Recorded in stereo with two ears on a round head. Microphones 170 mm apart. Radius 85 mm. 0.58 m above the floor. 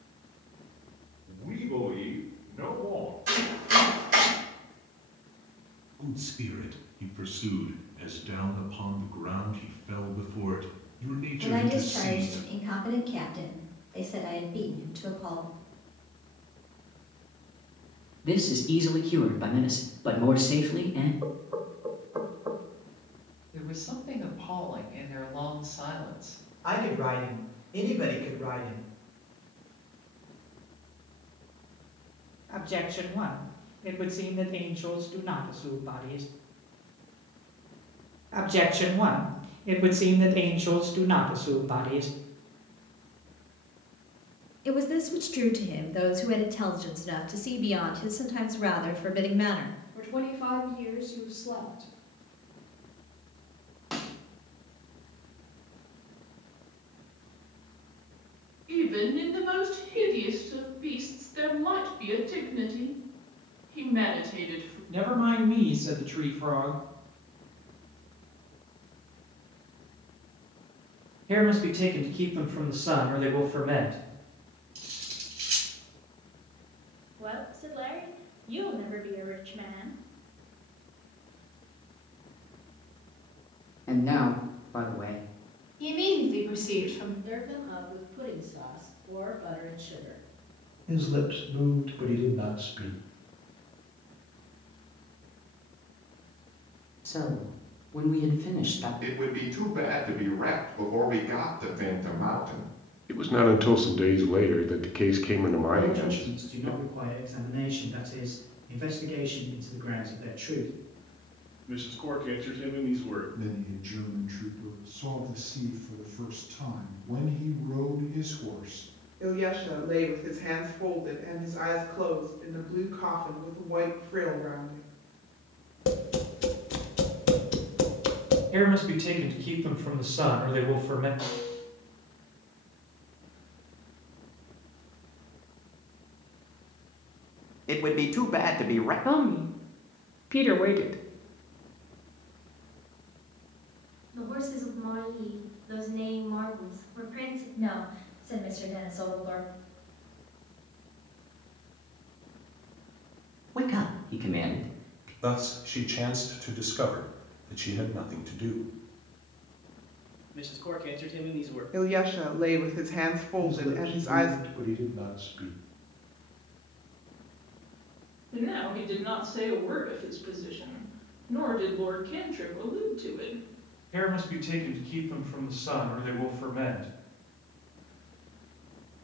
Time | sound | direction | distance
1.3 | a man speaking | 55° right (ahead or behind) | 2 m
3.3 | chopping | 40° right (ahead or behind) | 2 m
6.0 | a man speaking | 35° right (ahead or behind) | 1.0 m
11.4 | a woman speaking | centre (ahead or behind) | 2.5 m
18.2 | a man speaking | 25° left (ahead or behind) | 1.0 m
21.2 | knocking | 15° right (ahead or behind) | 0.6 m
23.5 | a woman speaking | 45° left (ahead or behind) | 2.0 m
26.6 | a man speaking | 15° left (ahead or behind) | 2.5 m
32.5 | a man speaking | 25° left (ahead or behind) | 0.9 m
38.3 | a man speaking | 35° right (ahead or behind) | 0.7 m
44.6 | a woman speaking | 45° left (ahead or behind) | 0.8 m
50.0 | a woman speaking | 40° left (ahead or behind) | 1.3 m
53.9 | a snare drum | centre (ahead or behind) | 0.5 m
58.7 | a woman speaking | 50° right (ahead or behind) | 1.9 m
64.9 | a woman speaking | 35° right (ahead or behind) | 1.0 m
71.3 | a man speaking | 30° right (ahead or behind) | 1.0 m
74.8 | cutlery clinking | 85° right | 2 m
77.2 | a woman speaking | 35° right (ahead or behind) | 1.0 m
83.9 | a man speaking | 15° left (ahead or behind) | 0.9 m
85.8 | a woman speaking | 45° left (ahead or behind) | 1.6 m
87.2 | a woman speaking | 45° right (ahead or behind) | 1.6 m
90.9 | a man speaking | 30° right (ahead or behind) | 2.5 m
97.0 | a woman speaking | 10° left (ahead or behind) | 1.2 m
99.0 | a man speaking | 60° right (ahead or behind) | 1.8 m
103.1 | a man speaking | 5° left (ahead or behind) | 0.6 m
105.7 | a man speaking | 45° right (ahead or behind) | 2.0 m
111.7 | a man speaking | centre (ahead or behind) | 0.9 m
113.3 | a man speaking | 45° right (ahead or behind) | 1.4 m
119.2 | a woman speaking | 55° right (ahead or behind) | 1.4 m
125.9 | tapping | 70° left (ahead or behind) | 0.6 m
128.5 | a man speaking | 35° right (ahead or behind) | 0.9 m
131.2 | a snare drum | 25° left (ahead or behind) | 1.5 m
137.7 | a man speaking | 15° left (ahead or behind) | 0.6 m
139.1 | a woman speaking | 15° left (ahead or behind) | 0.6 m
144.1 | a woman speaking | 65° right (ahead or behind) | 2 m
147.6 | a woman speaking | 60° left (ahead or behind) | 1.6 m
153.6 | a man speaking | 15° right (ahead or behind) | 1.1 m
155.2 | a man speaking | 10° right (ahead or behind) | 0.8 m
160.3 | a man speaking | 50° left (ahead or behind) | 1.1 m
161.7 | a woman speaking | 5° right (ahead or behind) | 0.6 m
163.4 | a man speaking | 20° right (ahead or behind) | 1.2 m
168.3 | a woman speaking | 20° right (ahead or behind) | 1.7 m
173.9 | a man speaking | 50° left (ahead or behind) | 1.9 m